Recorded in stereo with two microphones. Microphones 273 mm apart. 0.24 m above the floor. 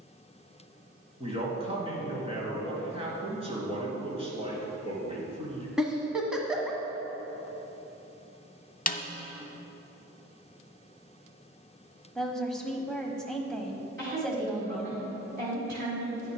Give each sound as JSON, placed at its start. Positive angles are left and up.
{"t": 1.2, "sound": "a man speaking", "side_deg": -20, "distance_m": 2.5}
{"t": 5.8, "sound": "a giggle", "side_deg": 0, "distance_m": 1.2}
{"t": 8.9, "sound": "a snare drum", "side_deg": 30, "distance_m": 0.5}
{"t": 12.2, "sound": "a woman speaking", "side_deg": 0, "distance_m": 1.0}
{"t": 14.0, "sound": "a woman speaking", "side_deg": -35, "distance_m": 2.0}